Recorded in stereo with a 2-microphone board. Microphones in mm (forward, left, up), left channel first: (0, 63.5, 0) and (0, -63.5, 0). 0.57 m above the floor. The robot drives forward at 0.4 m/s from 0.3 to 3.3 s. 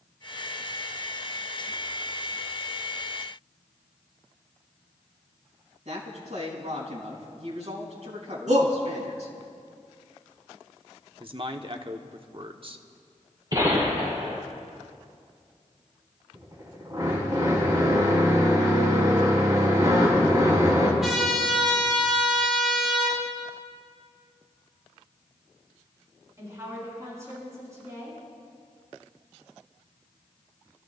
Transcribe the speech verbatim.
That which play had robbed him of, he resolved to recover from the Spaniards. His mind echoed with words. And how are the crown servants of today?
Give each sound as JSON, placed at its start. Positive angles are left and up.
{"t": 5.8, "sound": "a man speaking", "side_deg": -60, "distance_m": 4.0}
{"t": 8.5, "sound": "a shout", "side_deg": -80, "distance_m": 3.5}
{"t": 11.2, "sound": "a man speaking", "side_deg": -45, "distance_m": 1.0}
{"t": 13.5, "sound": "a gunshot", "side_deg": -30, "distance_m": 6.0}
{"t": 16.3, "sound": "a drill", "side_deg": -30, "distance_m": 4.0}
{"t": 21.0, "sound": "a trumpet", "side_deg": -5, "distance_m": 7.5}
{"t": 26.4, "sound": "a woman speaking", "side_deg": -25, "distance_m": 7.5}